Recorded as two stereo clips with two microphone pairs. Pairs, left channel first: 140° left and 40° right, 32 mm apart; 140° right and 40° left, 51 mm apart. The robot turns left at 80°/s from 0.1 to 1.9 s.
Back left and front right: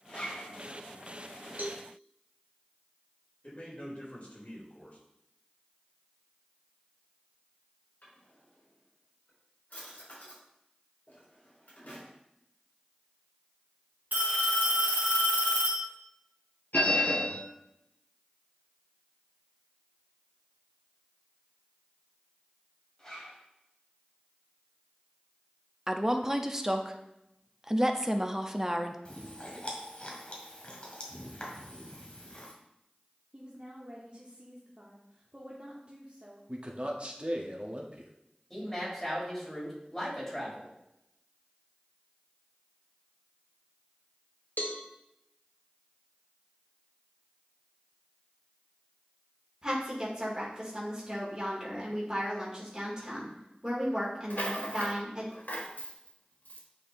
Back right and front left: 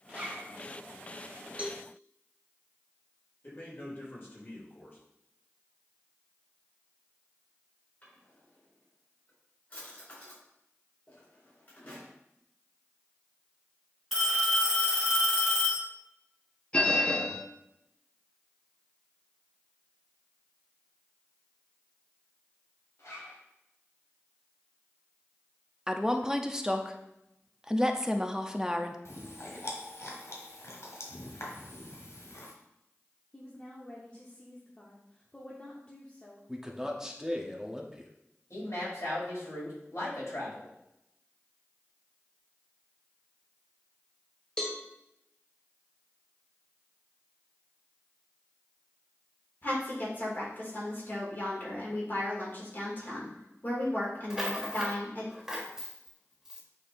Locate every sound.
0.1 s a zipper: 105° left, 0.9 m; by 0.5 s 75° left, 0.9 m
1.6 s a cowbell: 15° right, 0.8 m; by 1.8 s 35° right, 0.8 m
3.4 s a man speaking: straight behind, 3 m
8.0 s a drawer: 175° left, 4 m
14.1 s a phone ringing: 45° right, 2.5 m
16.7 s a bell: 160° left, 3 m
23.0 s a zipper: 150° right, 2.5 m
25.9 s a woman speaking: 10° right, 0.5 m
29.1 s chewing: 165° right, 1.3 m
33.3 s a woman speaking: 75° right, 1.0 m
36.5 s a man speaking: 30° right, 0.9 m
38.5 s a man speaking: 140° right, 3.5 m
44.6 s a cowbell: 150° left, 1.1 m
49.6 s a woman speaking: 100° right, 2 m
54.3 s a rattle: 125° left, 1.2 m